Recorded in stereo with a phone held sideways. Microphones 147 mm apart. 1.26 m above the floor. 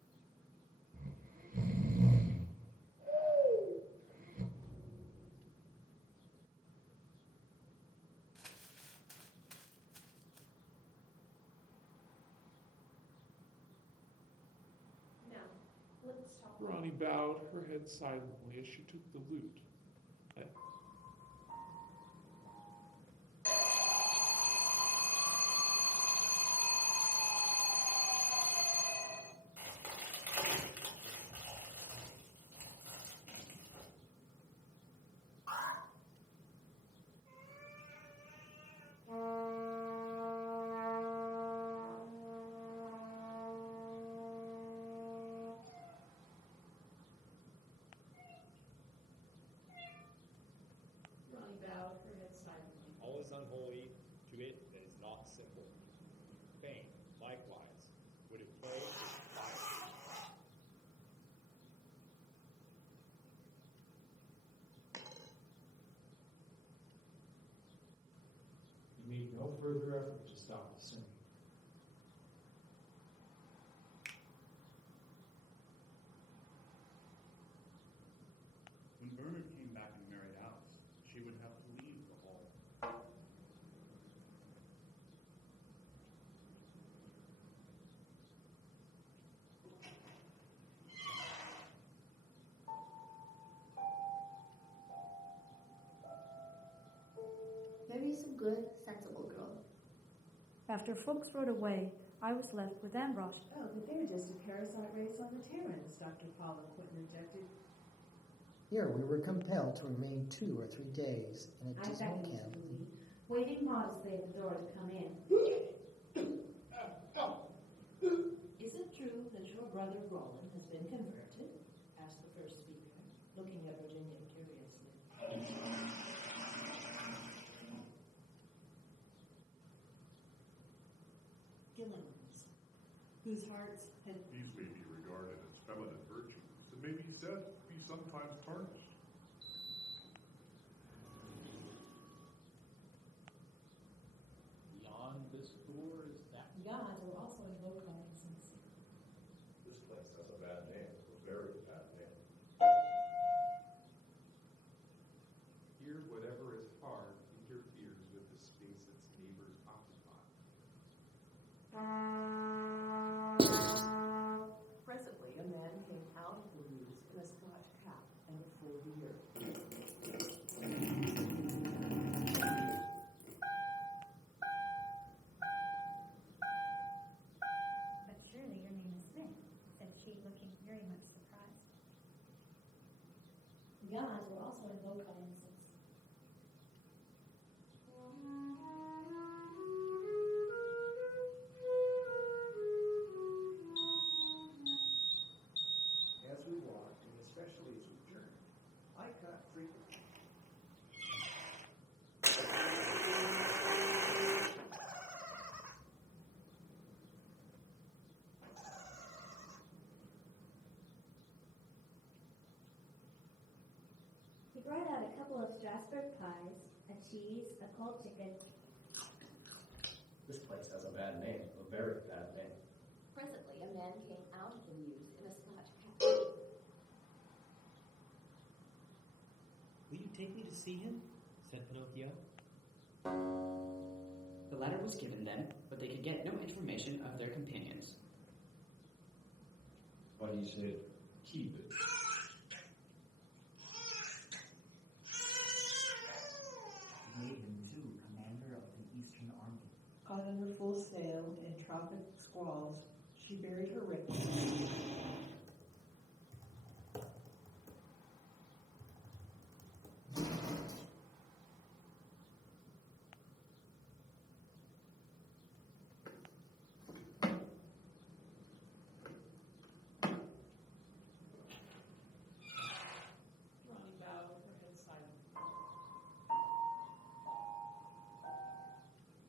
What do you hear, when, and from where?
0.9 s snoring: 70° right (ahead or behind), 0.7 m
4.5 s an explosion: 35° right (ahead or behind), 2.5 m
8.3 s crumpling: centre (ahead or behind), 1.1 m
15.2 s a woman speaking: 40° left (ahead or behind), 3.5 m
16.6 s a woman speaking: 65° right (ahead or behind), 0.6 m
20.5 s a piano: 70° left (ahead or behind), 3.5 m
23.4 s an alarm: 10° left (ahead or behind), 0.8 m
29.6 s a crack: 10° right (ahead or behind), 2 m
35.5 s an alarm: 25° left (ahead or behind), 3.5 m
37.2 s a cat meowing: 45° left (ahead or behind), 2.5 m
39.0 s a trumpet: 60° left (ahead or behind), 2.5 m
45.6 s a cat meowing: 60° left (ahead or behind), 2 m
51.3 s a woman speaking: 75° left (ahead or behind), 3 m
53.0 s a man speaking: 55° right (ahead or behind), 0.6 m
58.6 s a zipper: 20° left (ahead or behind), 1.8 m
64.9 s a dropped coin: 25° right (ahead or behind), 0.6 m
69.0 s a man speaking: 80° left, 1.9 m
74.0 s a finger snap: centre (ahead or behind), 0.7 m
79.0 s a man speaking: 75° left (ahead or behind), 0.7 m
82.8 s a thud: 20° left (ahead or behind), 2 m
89.6 s a squeak: 25° left (ahead or behind), 2.5 m
92.7 s a piano: 60° left (ahead or behind), 1.5 m
97.9 s a woman speaking: 25° right (ahead or behind), 1.4 m
100.7 s a woman speaking: 15° right (ahead or behind), 0.6 m
103.5 s a woman speaking: 70° left (ahead or behind), 0.9 m
108.7 s a man speaking: 25° left (ahead or behind), 0.7 m
111.8 s a woman speaking: 70° left (ahead or behind), 1.8 m
115.3 s a shout: 60° left (ahead or behind), 3 m
118.6 s a woman speaking: 70° left (ahead or behind), 2.5 m
125.1 s a toilet flushing: 55° left (ahead or behind), 1.4 m
131.8 s a woman speaking: 50° left (ahead or behind), 1.9 m
134.3 s a man speaking: 15° left (ahead or behind), 1.2 m
139.4 s a sliding door: 10° left (ahead or behind), 1.7 m
144.7 s a man speaking: 35° right (ahead or behind), 0.8 m
146.5 s a woman speaking: 35° right (ahead or behind), 1.5 m
149.6 s a man speaking: 85° left, 2.5 m
152.6 s a piano: 45° left (ahead or behind), 1.8 m
155.8 s a man speaking: 5° left (ahead or behind), 1.1 m
161.7 s a trumpet: 15° left (ahead or behind), 1.0 m
163.4 s writing: 35° right (ahead or behind), 0.6 m
164.9 s a woman speaking: 20° left (ahead or behind), 1.2 m
169.3 s dripping: 75° left (ahead or behind), 1.2 m
172.3 s a chime: 25° right (ahead or behind), 0.9 m
178.0 s a woman speaking: 15° right (ahead or behind), 1.1 m
183.8 s a woman speaking: 45° left (ahead or behind), 2.5 m
187.9 s a flute: 30° left (ahead or behind), 1.7 m
193.8 s a fire alarm: 20° right (ahead or behind), 2.5 m
196.2 s a man speaking: 60° left (ahead or behind), 1.3 m
199.7 s a squeak: 55° right (ahead or behind), 0.5 m
202.2 s a blender: 20° right (ahead or behind), 0.7 m
204.6 s laughter: 10° right (ahead or behind), 0.6 m
208.4 s laughter: 45° left (ahead or behind), 2 m
214.5 s a woman speaking: 75° left (ahead or behind), 1.6 m
218.4 s chewing: 10° left (ahead or behind), 1.2 m
220.3 s a man speaking: 40° right (ahead or behind), 2 m
223.2 s a woman speaking: 30° right (ahead or behind), 1.2 m
226.0 s a cowbell: 45° left (ahead or behind), 3 m
229.9 s a man speaking: 55° right (ahead or behind), 0.7 m
233.1 s a guitar: 5° right (ahead or behind), 1.2 m
234.5 s a man speaking: 40° right (ahead or behind), 1.2 m
240.2 s a man speaking: 40° left (ahead or behind), 2.5 m
241.7 s a baby crying: 35° right (ahead or behind), 3 m
247.0 s a man speaking: 20° left (ahead or behind), 3 m
250.1 s a woman speaking: 45° left (ahead or behind), 2.5 m
254.1 s a gunshot: 45° right (ahead or behind), 0.9 m
255.5 s typing on a keyboard: 20° right (ahead or behind), 0.9 m
260.1 s an explosion: 25° left (ahead or behind), 1.3 m
266.1 s a drawer: 25° left (ahead or behind), 0.7 m
271.3 s a squeak: 15° left (ahead or behind), 3 m
273.6 s a woman speaking: 45° left (ahead or behind), 1.4 m
275.4 s a piano: 80° left, 2.5 m